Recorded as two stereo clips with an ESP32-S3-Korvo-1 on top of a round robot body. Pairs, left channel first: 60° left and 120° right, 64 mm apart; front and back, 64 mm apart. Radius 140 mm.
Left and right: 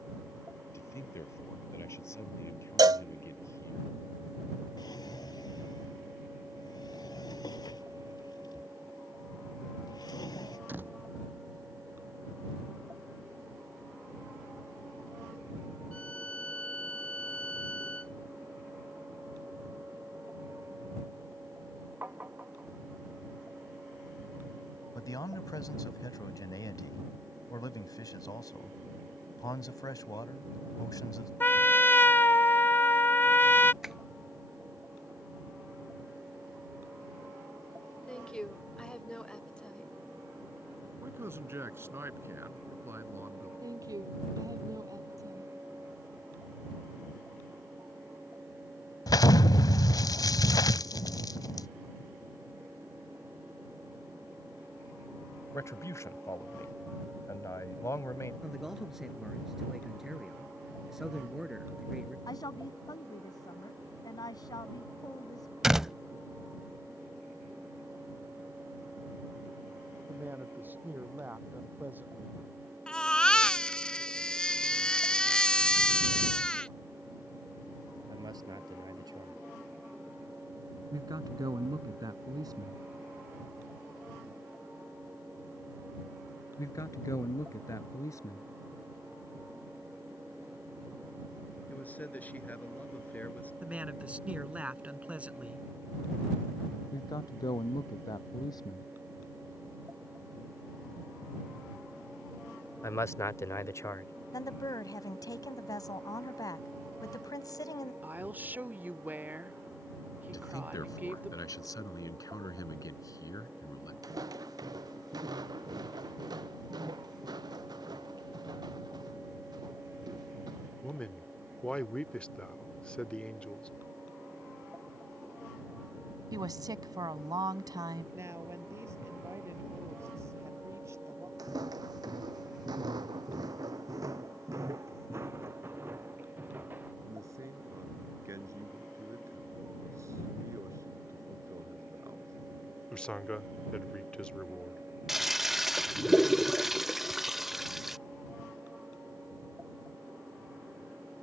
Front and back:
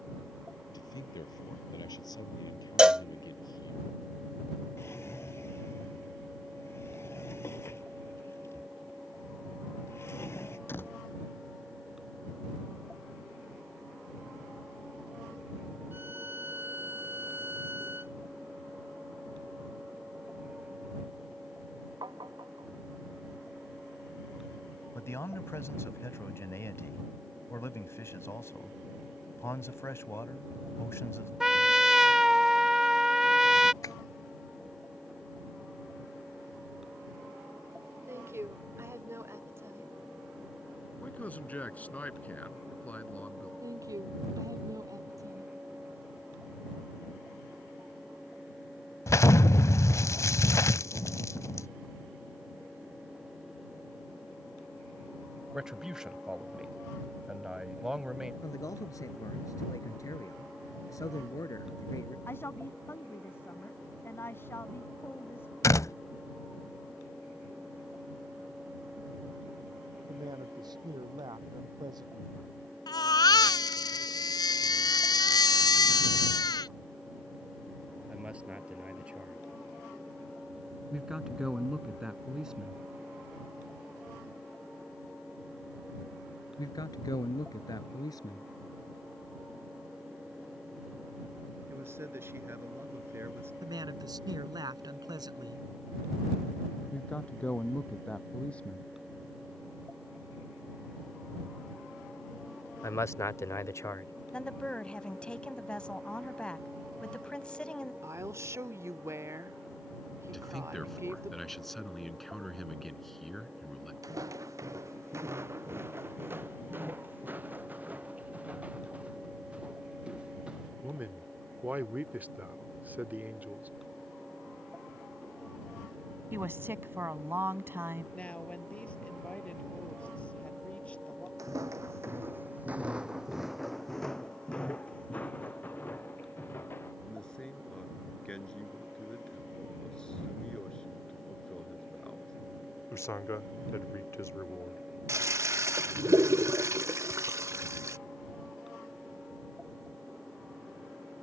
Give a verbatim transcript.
To think, therefore, that I should suddenly encounter him again here. But the omnipresence of heterogeneity, or living fishes also, ponds of fresh water, oceans of... Thank you. I have no appetite. My cousin Jack Snipe can, replied Longbill. Thank you. I have no appetite. Retribution followed me, and I long remained on the Gulf of Saint Lawrence to Lake Ontario, the southern border of the Great River. I shall be hungry this summer, and I shall be cold this... The man at the schooner laughed unpleasantly. I must not deny the charge. We've got to go and look at that policeman. We've got to go and look at that policeman. It was said that she had a love affair with... The man of the sneer laughed unpleasantly. We've got to go and look at that policeman. I must not deny the charge. Then the bird, having taken the vessel on her back, with the prince sitting in... I'll show you where. He to think, therefore, the... that I should suddenly encounter him again here in Roulette. Woman, why weepest thou? Said the angels. He was sick for a long time. Now, when these invited hosts had reached the In the same honor, Genji went to the temple of Sumiyoshi to fulfill his vows. Usanga had reaped his reward.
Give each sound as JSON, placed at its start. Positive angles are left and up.
{"t": 0.7, "sound": "a man speaking", "azimuth_deg": 15}
{"t": 2.8, "sound": "a cowbell", "azimuth_deg": -100}
{"t": 4.8, "sound": "a drawer", "azimuth_deg": 50}
{"t": 10.7, "sound": "a door slam", "azimuth_deg": -60}
{"t": 15.9, "sound": "a violin", "azimuth_deg": 130}
{"t": 22.0, "sound": "tapping", "azimuth_deg": 180}
{"t": 24.9, "sound": "a man speaking", "azimuth_deg": 45}
{"t": 31.4, "sound": "a trumpet", "azimuth_deg": 100}
{"t": 33.8, "sound": "tapping", "azimuth_deg": -35}
{"t": 38.1, "sound": "a woman speaking", "azimuth_deg": 135}
{"t": 41.0, "sound": "a man speaking", "azimuth_deg": -70}
{"t": 43.6, "sound": "a woman speaking", "azimuth_deg": -150}
{"t": 49.1, "sound": "an explosion", "azimuth_deg": 45}
{"t": 55.5, "sound": "a man speaking", "azimuth_deg": 100}
{"t": 58.4, "sound": "a man speaking", "azimuth_deg": -35}
{"t": 62.3, "sound": "a woman speaking", "azimuth_deg": 55}
{"t": 65.6, "sound": "a door slam", "azimuth_deg": -35}
{"t": 70.1, "sound": "a man speaking", "azimuth_deg": 180}
{"t": 72.9, "sound": "a baby crying", "azimuth_deg": -15}
{"t": 78.1, "sound": "a man speaking", "azimuth_deg": -110}
{"t": 80.9, "sound": "a man speaking", "azimuth_deg": -100}
{"t": 86.6, "sound": "a man speaking", "azimuth_deg": 25}
{"t": 91.7, "sound": "a man speaking", "azimuth_deg": 125}
{"t": 93.6, "sound": "a man speaking", "azimuth_deg": 170}
{"t": 96.9, "sound": "a man speaking", "azimuth_deg": 70}
{"t": 102.8, "sound": "a man speaking", "azimuth_deg": 30}
{"t": 104.3, "sound": "a woman speaking", "azimuth_deg": 75}
{"t": 108.0, "sound": "a woman speaking", "azimuth_deg": -170}
{"t": 110.3, "sound": "a man speaking", "azimuth_deg": 85}
{"t": 114.0, "sound": "footsteps", "azimuth_deg": -145}
{"t": 120.8, "sound": "a man speaking", "azimuth_deg": 125}
{"t": 126.3, "sound": "a woman speaking", "azimuth_deg": -125}
{"t": 128.1, "sound": "a woman speaking", "azimuth_deg": -70}
{"t": 131.4, "sound": "footsteps", "azimuth_deg": -145}
{"t": 137.0, "sound": "a man speaking", "azimuth_deg": -75}
{"t": 142.9, "sound": "a man speaking", "azimuth_deg": -5}
{"t": 145.1, "sound": "a toilet flushing", "azimuth_deg": 155}